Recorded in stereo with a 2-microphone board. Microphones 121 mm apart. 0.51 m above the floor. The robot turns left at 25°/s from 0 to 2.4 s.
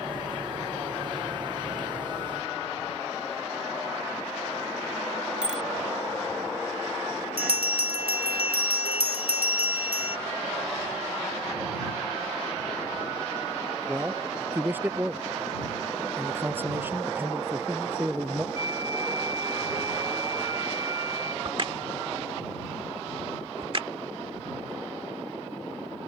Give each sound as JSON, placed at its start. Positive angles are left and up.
{"t": 5.4, "sound": "a bicycle bell", "side_deg": -5}
{"t": 7.4, "sound": "a bell", "side_deg": 60}
{"t": 13.9, "sound": "a man speaking", "side_deg": -15}
{"t": 18.6, "sound": "a flute", "side_deg": 50}
{"t": 21.4, "sound": "a crack", "side_deg": -45}